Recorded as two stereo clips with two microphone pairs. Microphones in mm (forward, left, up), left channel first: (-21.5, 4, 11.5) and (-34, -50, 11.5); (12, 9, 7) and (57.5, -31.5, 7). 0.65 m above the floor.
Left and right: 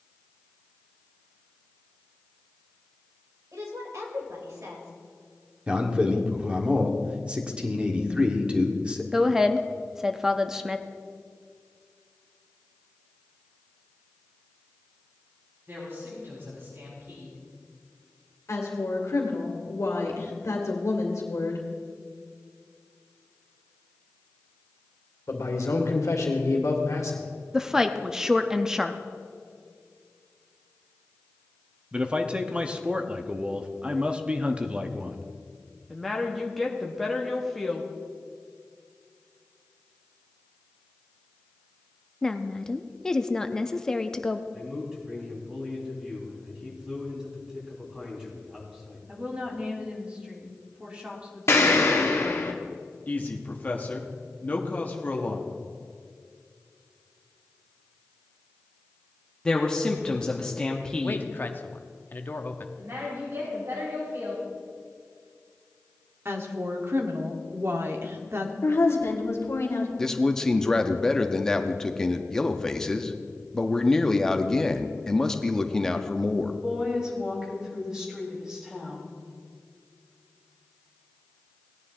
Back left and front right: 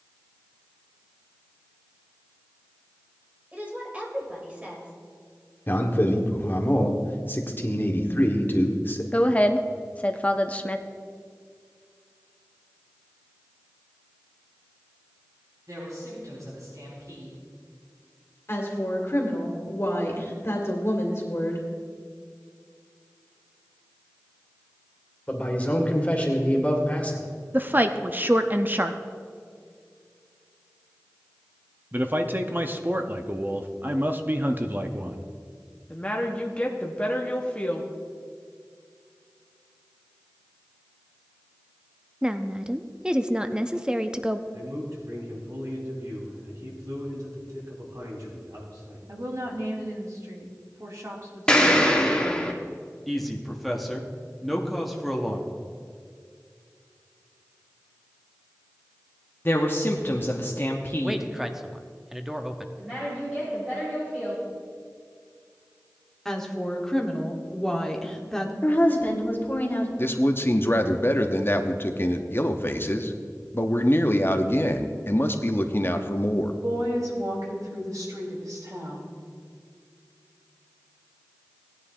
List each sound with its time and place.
3.5 s a woman speaking: 105° right, 3 m
5.7 s a man speaking: 170° right, 1.3 m
9.1 s a woman speaking: 175° right, 0.6 m
15.7 s a man speaking: 60° right, 4 m
18.5 s a woman speaking: 95° left, 1.9 m
25.3 s a man speaking: 75° left, 1.8 m
27.5 s a woman speaking: 40° right, 0.5 m
31.9 s a man speaking: 55° right, 0.7 m
35.9 s a woman speaking: 170° left, 0.9 m
42.2 s a woman speaking: 10° left, 0.5 m
44.5 s a man speaking: 25° right, 4 m
49.1 s a woman speaking: 40° right, 2.0 m
51.5 s an explosion: 65° left, 1.2 m
53.1 s a man speaking: 45° left, 1.0 m
59.5 s a man speaking: 145° left, 0.8 m
61.0 s a man speaking: 40° left, 0.7 m
62.8 s a woman speaking: 110° right, 3.5 m
66.2 s a woman speaking: 140° right, 1.2 m
68.6 s a woman speaking: 85° left, 1.4 m
70.0 s a man speaking: 155° left, 0.7 m
76.6 s a woman speaking: 30° right, 3.5 m